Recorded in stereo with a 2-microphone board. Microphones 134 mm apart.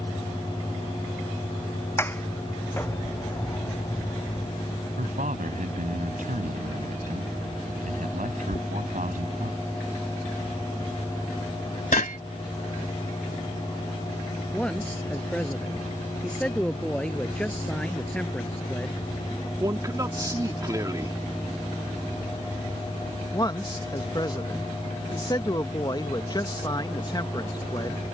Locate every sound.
2.0 s a sliding door: 20° left (ahead or behind)
5.0 s a man speaking: 85° right
8.5 s knocking: 75° left (ahead or behind)
14.5 s a man speaking: 10° left (ahead or behind)
19.6 s a man speaking: 25° right (ahead or behind)
23.3 s a man speaking: 30° left (ahead or behind)